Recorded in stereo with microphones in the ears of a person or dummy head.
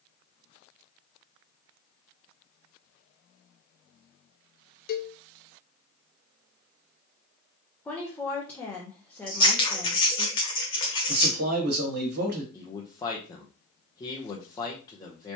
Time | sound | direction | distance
4.9 | a cowbell | 60° left (ahead or behind) | 0.6 m
7.8 | a woman speaking | 10° left (ahead or behind) | 0.8 m
9.3 | scissors | 30° left (ahead or behind) | 1.1 m
11.1 | a man speaking | 60° right (ahead or behind) | 1.4 m
12.5 | a man speaking | 20° left (ahead or behind) | 0.8 m